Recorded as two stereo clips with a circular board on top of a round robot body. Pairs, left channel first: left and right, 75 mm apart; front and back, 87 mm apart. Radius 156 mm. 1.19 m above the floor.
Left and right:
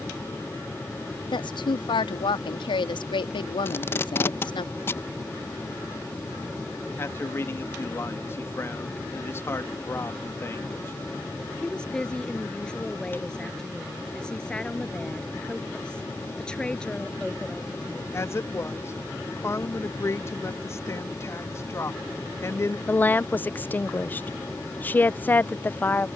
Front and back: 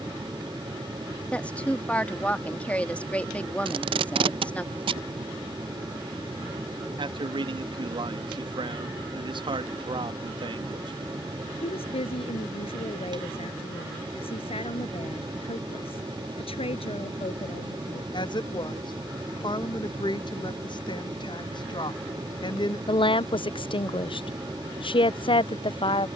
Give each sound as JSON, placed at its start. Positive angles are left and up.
{"t": 1.3, "sound": "a woman speaking", "azimuth_deg": 80}
{"t": 3.6, "sound": "tape being pulled", "azimuth_deg": 155}
{"t": 7.0, "sound": "a man speaking", "azimuth_deg": 150}
{"t": 11.6, "sound": "a woman speaking", "azimuth_deg": 10}
{"t": 18.1, "sound": "a woman speaking", "azimuth_deg": 35}
{"t": 22.9, "sound": "a woman speaking", "azimuth_deg": 25}